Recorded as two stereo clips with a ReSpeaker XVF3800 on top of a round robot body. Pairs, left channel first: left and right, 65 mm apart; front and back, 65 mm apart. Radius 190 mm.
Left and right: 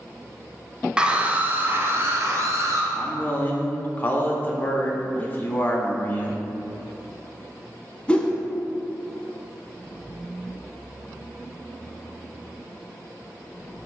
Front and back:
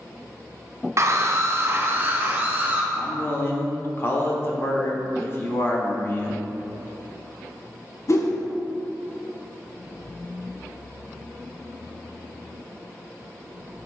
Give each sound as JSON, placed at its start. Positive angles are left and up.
{"t": 1.0, "sound": "a scream", "azimuth_deg": -165, "distance_m": 1.2}
{"t": 2.9, "sound": "a man speaking", "azimuth_deg": 35, "distance_m": 1.5}
{"t": 8.1, "sound": "a whoosh", "azimuth_deg": 20, "distance_m": 1.2}